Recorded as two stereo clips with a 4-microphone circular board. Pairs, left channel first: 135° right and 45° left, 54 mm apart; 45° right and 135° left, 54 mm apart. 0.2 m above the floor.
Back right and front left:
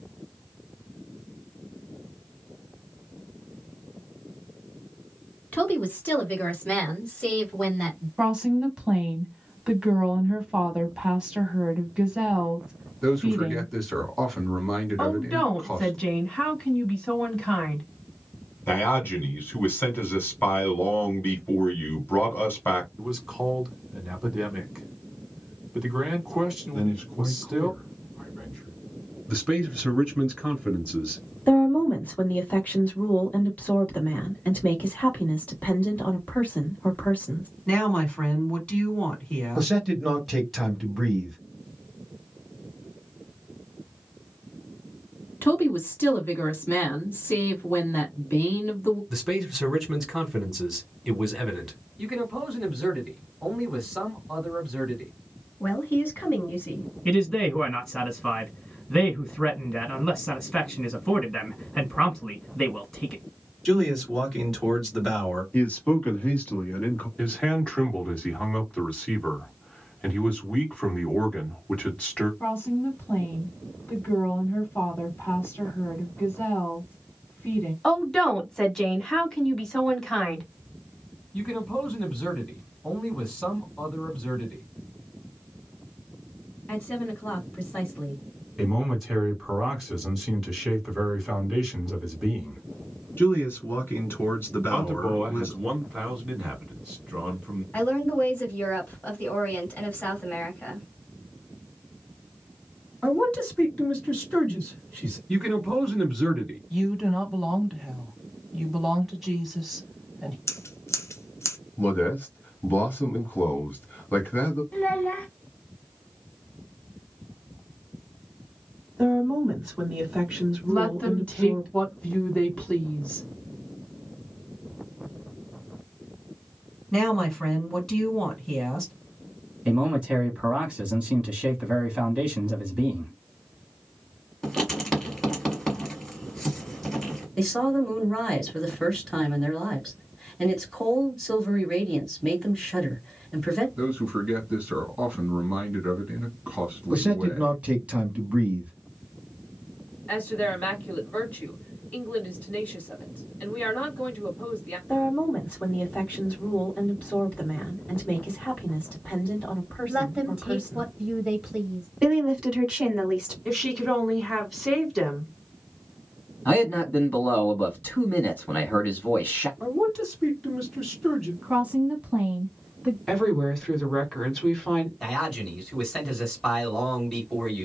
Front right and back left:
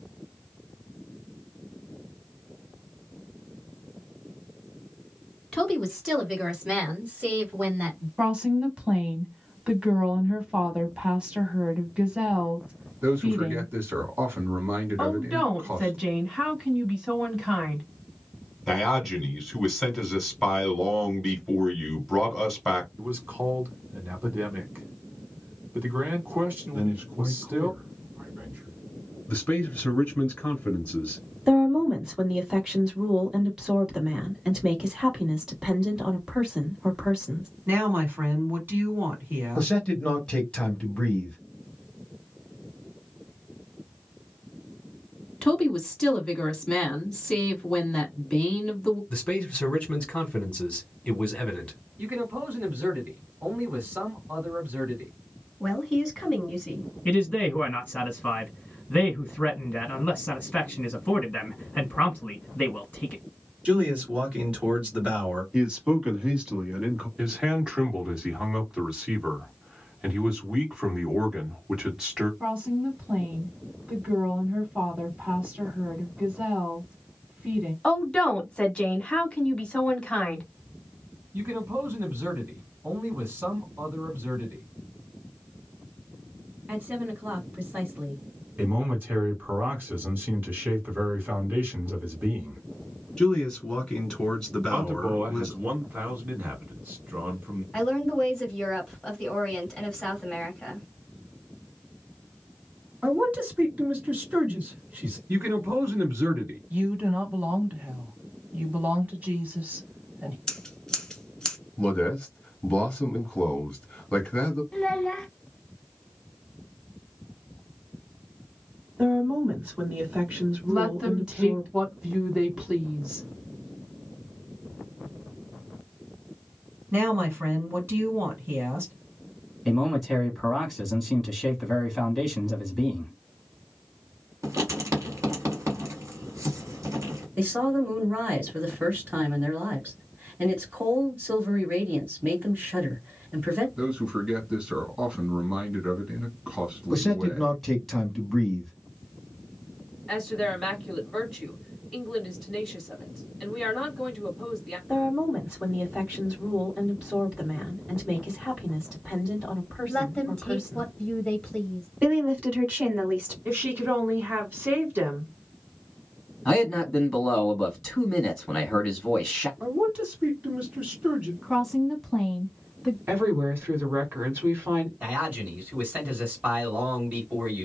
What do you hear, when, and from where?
5.5 s a woman speaking: 125° right, 1.8 m; by 8.1 s 150° left, 2 m
8.2 s a woman speaking: 95° left, 1.0 m
13.0 s a man speaking: 140° left, 1.3 m
15.0 s a woman speaking: 175° right, 1.1 m
18.7 s a man speaking: 135° right, 1.6 m
23.0 s a man speaking: 120° left, 1.1 m
26.7 s a man speaking: 140° left, 1.5 m
29.3 s a man speaking: 75° right, 1.4 m
31.5 s a woman speaking: 155° right, 1.3 m
37.7 s a woman speaking: 165° left, 1.4 m
39.5 s a man speaking: 40° right, 1.0 m
45.4 s a woman speaking: 120° right, 1.4 m
49.1 s a man speaking: 30° right, 1.3 m
52.0 s a man speaking: 120° left, 1.5 m
55.6 s a woman speaking: 135° right, 1.9 m
57.0 s a man speaking: 60° right, 1.8 m
63.6 s a man speaking: 150° left, 1.7 m
65.5 s a man speaking: 165° right, 1.1 m
67.2 s a man speaking: 160° right, 1.6 m
72.4 s a woman speaking: 165° right, 1.3 m
77.8 s a woman speaking: 75° right, 1.0 m
81.3 s a man speaking: 150° left, 2 m
86.7 s a woman speaking: 170° left, 1.8 m
88.6 s a man speaking: 130° left, 1.5 m
93.2 s a man speaking: 120° right, 1.6 m
94.7 s a man speaking: 110° left, 1.8 m
97.7 s a woman speaking: 110° right, 1.6 m
103.0 s a man speaking: straight behind, 1.9 m
105.3 s a man speaking: 135° left, 1.6 m
106.7 s a woman speaking: 130° left, 1.1 m
110.5 s scissors: 120° right, 0.5 m
111.8 s a man speaking: 115° right, 1.4 m
114.7 s a child speaking: 115° right, 0.7 m
119.0 s a woman speaking: 110° left, 1.3 m
120.7 s a woman speaking: 165° right, 1.4 m
126.9 s a woman speaking: 145° left, 2 m
129.7 s a man speaking: 45° left, 1.4 m
134.4 s writing: 140° left, 1.4 m
137.4 s a woman speaking: 145° left, 1.8 m
143.8 s a man speaking: 75° left, 1.8 m
146.9 s a man speaking: 35° left, 1.1 m
150.1 s a woman speaking: 130° right, 1.7 m
154.9 s a woman speaking: 155° right, 1.7 m
159.9 s a woman speaking: straight ahead, 1.0 m
162.0 s a woman speaking: 105° left, 1.3 m
163.4 s a woman speaking: 135° left, 1.4 m
166.4 s a man speaking: 120° right, 1.9 m
169.6 s a man speaking: 155° left, 1.6 m
171.4 s a woman speaking: 35° left, 1.1 m
173.1 s a woman speaking: 145° left, 1.5 m
175.0 s a man speaking: 150° left, 1.9 m